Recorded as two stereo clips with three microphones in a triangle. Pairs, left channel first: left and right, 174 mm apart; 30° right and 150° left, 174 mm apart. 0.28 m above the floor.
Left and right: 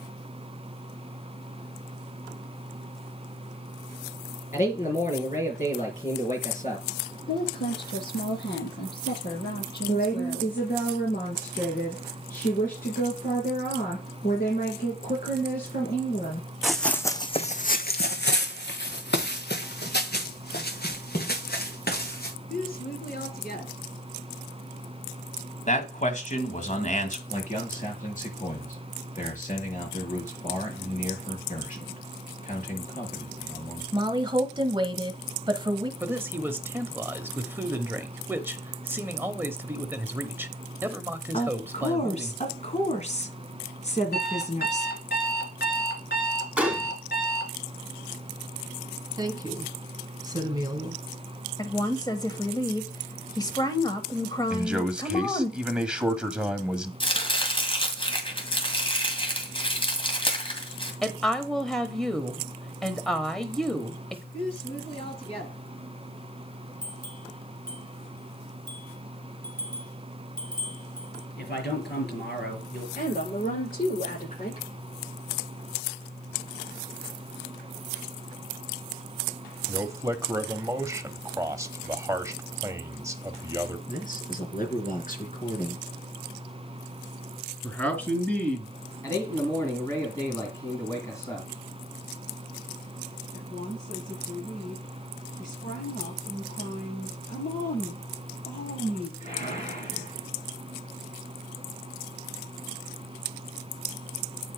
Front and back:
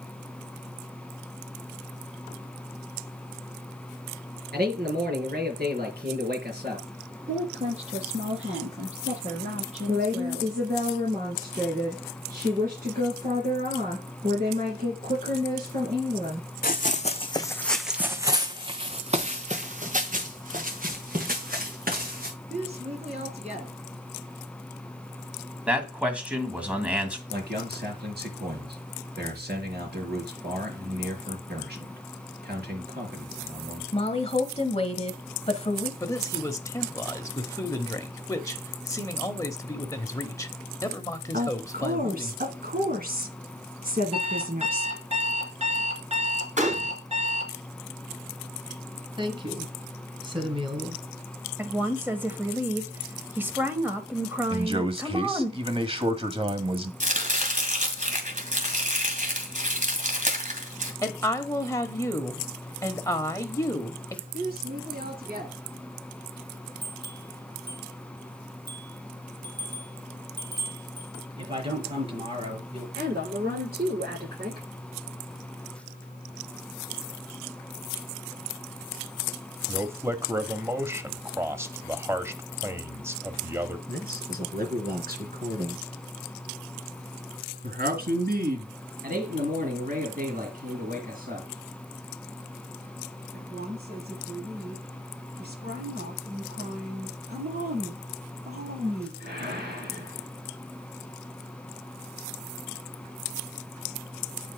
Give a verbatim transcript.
At eight in the morning, a ray of daylight came to wake us up. Lily clenched her small hands and set her round June's Lady throat. Isabel remonstrated. She wished to go farther on, where they might get quicker news from England. Who smoothed me all together? That question was unanswered. Like young sapling sequoias, they are sending out their roots far and near for nourishment, counting confidently on one. Molly hoped and waited, but for weeks. For this he was tantalized with food and drink, which, seeming always to be within his reach, never mocked his hopes by moving. Of course, of course, said the prisoners. Thank you, said Amelia. At once, as if relieved, he sprang up and crying, in Joe's Come case, on. Even a shorter time was... And I will have you, and I you. You smoothly all together. If I don't come tomorrow, you'll end on the run too, added Crick. No flicker of emotion crossed the harsh plains of the other. This is a LibriVox recording. Perhaps indeed. At eight in the morning, a ray of daylight came to wake us up. At once, as if relieved, he sprang up and crying, Come on, follow me.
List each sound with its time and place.
4.5 s a man speaking: 130° left, 4.5 m
7.3 s a woman speaking: 100° left, 7.5 m
9.9 s a woman speaking: 120° left, 3.5 m
16.6 s running footsteps: straight ahead, 1.0 m; by 22.4 s 115° left, 4 m
22.5 s a woman speaking: 105° left, 3.5 m
25.7 s a man speaking: 70° left, 2 m
27.3 s a man speaking: 130° left, 5.5 m
33.9 s a woman speaking: 50° right, 1.3 m
36.0 s a man speaking: 40° right, 0.9 m
41.3 s a woman speaking: 135° left, 2.5 m
44.1 s an alarm clock: 100° left, 2.5 m
46.6 s a gunshot: 175° right, 3 m
49.2 s a woman speaking: 155° right, 2 m
51.6 s a woman speaking: 90° left, 1.6 m
54.5 s a man speaking: 170° right, 1.5 m
57.0 s chopping: 135° left, 2 m
61.0 s a woman speaking: 5° left, 1.0 m
64.3 s a woman speaking: 140° left, 2.5 m
66.8 s a bell: 130° left, 2.5 m
71.4 s a man speaking: 95° left, 6 m
73.0 s a woman speaking: 125° left, 7.5 m
79.7 s a man speaking: 145° right, 1.1 m
83.9 s a man speaking: 125° left, 3.5 m
87.6 s a man speaking: 170° left, 3.5 m
89.0 s a man speaking: 160° left, 2.5 m
93.3 s a woman speaking: 130° left, 8 m
99.2 s a whoosh: 135° left, 6 m